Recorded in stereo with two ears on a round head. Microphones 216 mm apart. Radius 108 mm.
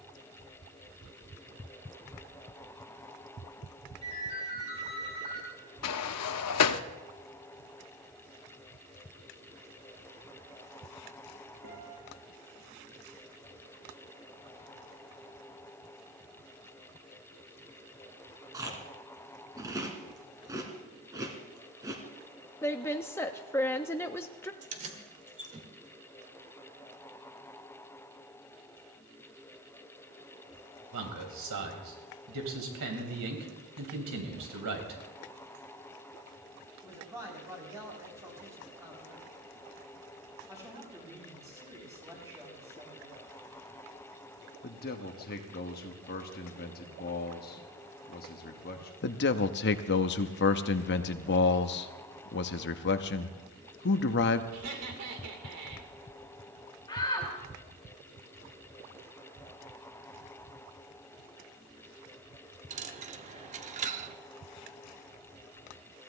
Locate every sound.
4.0 s a ringtone: 30° right (ahead or behind), 6 m
5.8 s a sliding door: 70° left (ahead or behind), 0.7 m
11.6 s a guitar: 55° right (ahead or behind), 9 m
18.5 s chewing: 15° right (ahead or behind), 1.9 m
22.6 s a woman speaking: 10° left (ahead or behind), 0.5 m
24.6 s keys jangling: 30° right (ahead or behind), 1.7 m
30.9 s a man speaking: 80° right, 3.5 m
36.8 s a man speaking: 15° right (ahead or behind), 5.5 m
40.5 s a woman speaking: 15° right (ahead or behind), 5.5 m
44.6 s a man speaking: 40° left (ahead or behind), 1.2 m
49.0 s a man speaking: 45° left (ahead or behind), 0.7 m
54.5 s laughter: 70° right (ahead or behind), 2.5 m
56.9 s a shout: 15° left (ahead or behind), 3 m
62.7 s a dropped coin: 30° right (ahead or behind), 0.6 m